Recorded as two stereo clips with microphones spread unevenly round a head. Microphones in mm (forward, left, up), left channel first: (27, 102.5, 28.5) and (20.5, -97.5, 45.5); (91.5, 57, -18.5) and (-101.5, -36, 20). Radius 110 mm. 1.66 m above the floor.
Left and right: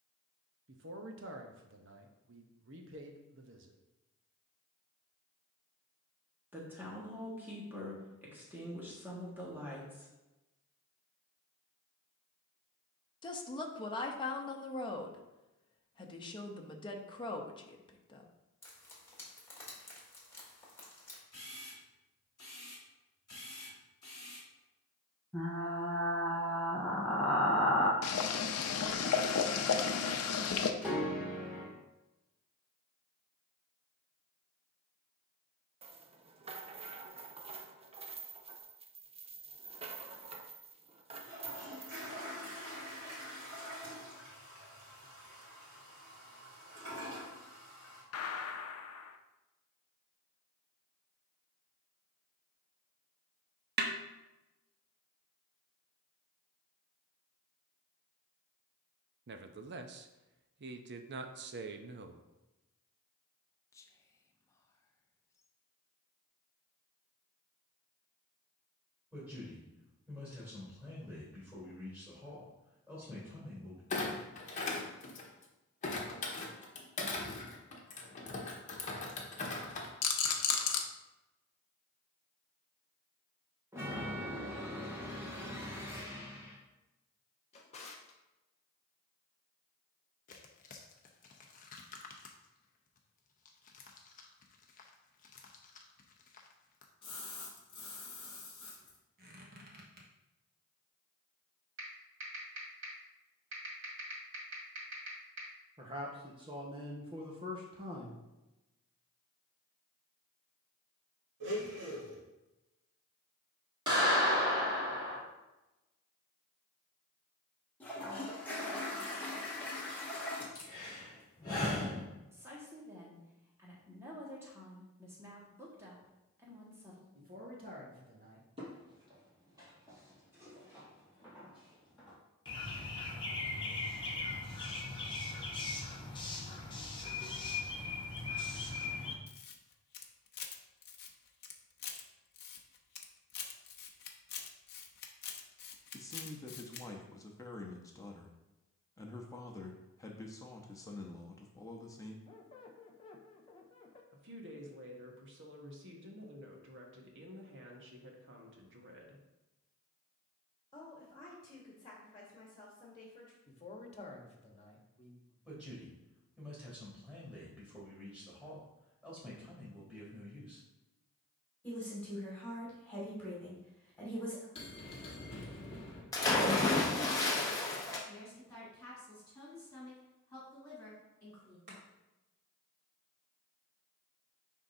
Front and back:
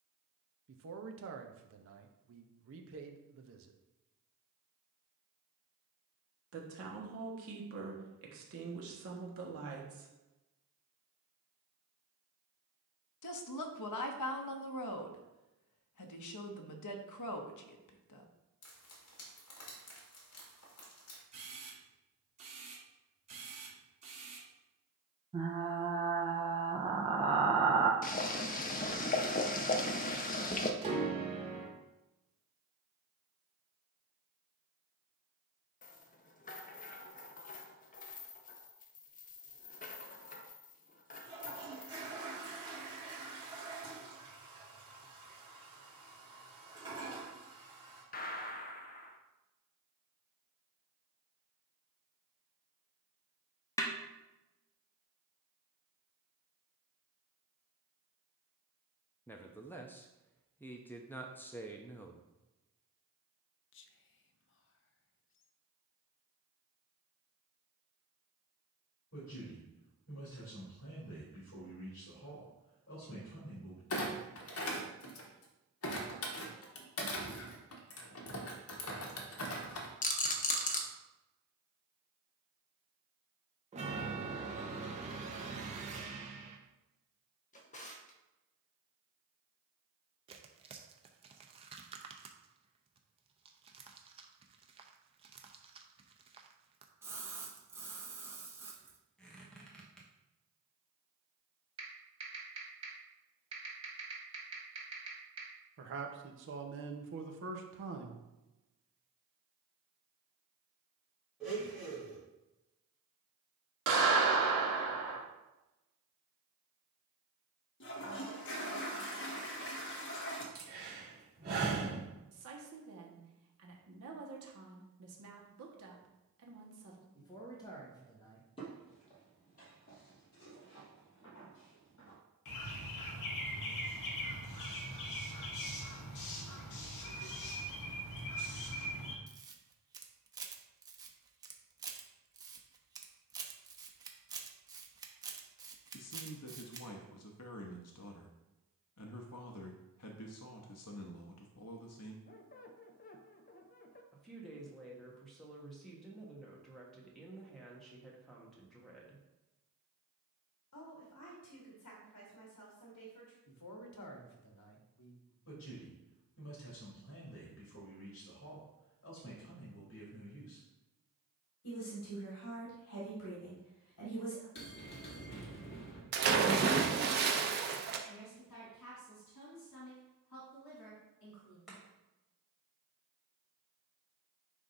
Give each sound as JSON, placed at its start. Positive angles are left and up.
{"t": 0.7, "sound": "a man speaking", "azimuth_deg": -125, "distance_m": 0.8}
{"t": 6.5, "sound": "a woman speaking", "azimuth_deg": -175, "distance_m": 1.4}
{"t": 13.2, "sound": "a woman speaking", "azimuth_deg": 20, "distance_m": 0.8}
{"t": 18.6, "sound": "frying", "azimuth_deg": 10, "distance_m": 1.6}
{"t": 21.3, "sound": "a camera shutter", "azimuth_deg": 160, "distance_m": 2.5}
{"t": 25.3, "sound": "frying", "azimuth_deg": 180, "distance_m": 0.8}
{"t": 28.0, "sound": "boiling", "azimuth_deg": 80, "distance_m": 0.6}
{"t": 30.8, "sound": "a piano", "azimuth_deg": 180, "distance_m": 1.6}
{"t": 35.8, "sound": "a rattle", "azimuth_deg": -30, "distance_m": 0.5}
{"t": 41.2, "sound": "a toilet flushing", "azimuth_deg": -90, "distance_m": 2.5}
{"t": 48.1, "sound": "a gunshot", "azimuth_deg": 80, "distance_m": 0.6}
{"t": 53.8, "sound": "a snare drum", "azimuth_deg": -50, "distance_m": 0.7}
{"t": 59.3, "sound": "a man speaking", "azimuth_deg": -55, "distance_m": 0.5}
{"t": 63.7, "sound": "whispering", "azimuth_deg": 10, "distance_m": 0.5}
{"t": 69.1, "sound": "a man speaking", "azimuth_deg": -10, "distance_m": 3.0}
{"t": 73.9, "sound": "a clunk", "azimuth_deg": 35, "distance_m": 1.0}
{"t": 80.0, "sound": "a rattle", "azimuth_deg": 85, "distance_m": 0.8}
{"t": 83.7, "sound": "a chime", "azimuth_deg": -160, "distance_m": 1.0}
{"t": 87.5, "sound": "a drawer", "azimuth_deg": 60, "distance_m": 0.7}
{"t": 90.3, "sound": "tearing paper", "azimuth_deg": 145, "distance_m": 0.7}
{"t": 97.0, "sound": "a splash", "azimuth_deg": 150, "distance_m": 1.0}
{"t": 99.2, "sound": "a squeak", "azimuth_deg": -70, "distance_m": 1.1}
{"t": 101.8, "sound": "typing on a keyboard", "azimuth_deg": -100, "distance_m": 2.5}
{"t": 105.8, "sound": "a man speaking", "azimuth_deg": -155, "distance_m": 1.0}
{"t": 111.4, "sound": "a blender", "azimuth_deg": -70, "distance_m": 2.0}
{"t": 113.9, "sound": "a clap", "azimuth_deg": -160, "distance_m": 3.0}
{"t": 117.8, "sound": "a toilet flushing", "azimuth_deg": 5, "distance_m": 1.1}
{"t": 120.5, "sound": "breathing", "azimuth_deg": 160, "distance_m": 2.5}
{"t": 122.3, "sound": "a woman speaking", "azimuth_deg": -170, "distance_m": 1.5}
{"t": 127.2, "sound": "a man speaking", "azimuth_deg": -50, "distance_m": 1.4}
{"t": 128.6, "sound": "footsteps", "azimuth_deg": -45, "distance_m": 2.5}
{"t": 132.4, "sound": "a bird", "azimuth_deg": 20, "distance_m": 1.0}
{"t": 139.3, "sound": "a camera shutter", "azimuth_deg": 130, "distance_m": 0.7}
{"t": 145.9, "sound": "a man speaking", "azimuth_deg": 15, "distance_m": 0.8}
{"t": 152.3, "sound": "a squeak", "azimuth_deg": 40, "distance_m": 0.6}
{"t": 154.1, "sound": "a woman speaking", "azimuth_deg": -65, "distance_m": 1.3}
{"t": 160.7, "sound": "a woman speaking", "azimuth_deg": 10, "distance_m": 1.5}
{"t": 163.5, "sound": "a man speaking", "azimuth_deg": 30, "distance_m": 1.1}
{"t": 165.4, "sound": "a man speaking", "azimuth_deg": -10, "distance_m": 3.0}
{"t": 171.6, "sound": "a woman speaking", "azimuth_deg": 5, "distance_m": 2.0}
{"t": 174.6, "sound": "a bell", "azimuth_deg": 35, "distance_m": 1.3}
{"t": 176.1, "sound": "a splash", "azimuth_deg": 165, "distance_m": 0.9}
{"t": 178.1, "sound": "a woman speaking", "azimuth_deg": 5, "distance_m": 2.5}
{"t": 181.7, "sound": "chopping", "azimuth_deg": -75, "distance_m": 2.0}